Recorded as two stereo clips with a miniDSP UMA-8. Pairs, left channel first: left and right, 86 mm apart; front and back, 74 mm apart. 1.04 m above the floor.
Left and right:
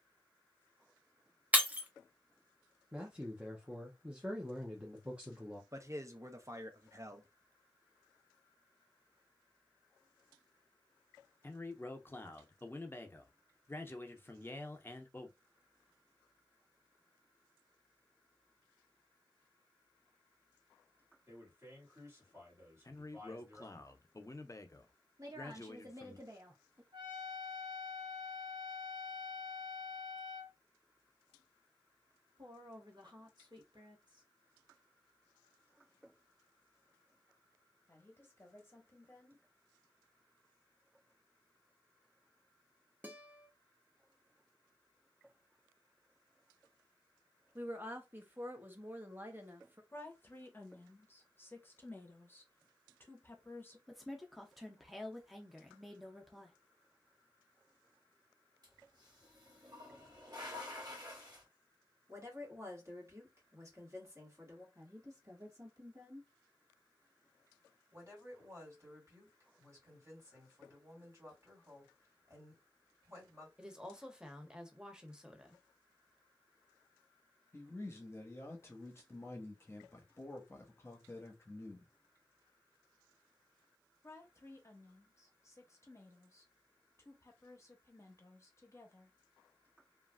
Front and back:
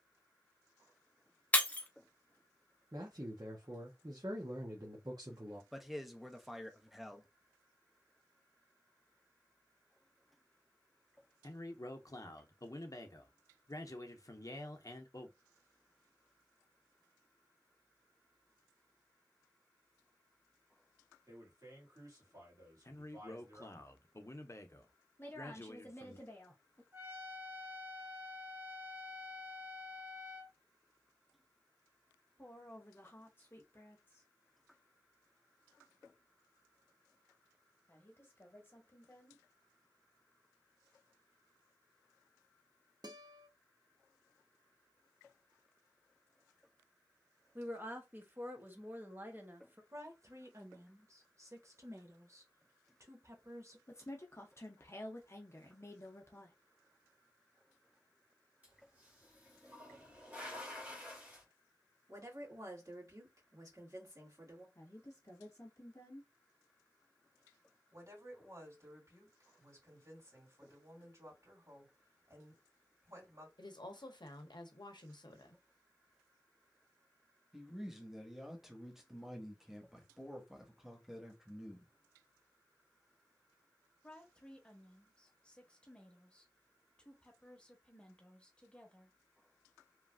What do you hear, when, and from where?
1.5 s breaking glass: 45° right, 0.6 m
2.9 s a man speaking: 165° right, 0.6 m
5.7 s a man speaking: 95° right, 0.5 m
11.4 s a man speaking: 30° left, 0.6 m
21.3 s a man speaking: 150° right, 2 m
22.9 s a man speaking: 45° left, 0.5 m
25.2 s a woman speaking: 55° right, 0.7 m
26.9 s a trumpet: 120° right, 1.3 m
32.4 s a woman speaking: 60° right, 1.1 m
37.9 s a woman speaking: 40° left, 1.0 m
43.0 s a guitar: 160° right, 0.5 m
47.5 s a woman speaking: 140° right, 0.7 m
49.9 s a woman speaking: 150° left, 0.8 m
53.9 s a woman speaking: straight ahead, 0.6 m
58.6 s a toilet flushing: 120° right, 1.5 m
62.1 s a woman speaking: 145° right, 1.7 m
64.8 s a woman speaking: 45° right, 1.1 m
67.9 s a woman speaking: 140° right, 2 m
73.6 s a woman speaking: 10° right, 0.7 m
77.5 s a man speaking: 100° left, 0.8 m
84.0 s a woman speaking: 65° left, 0.8 m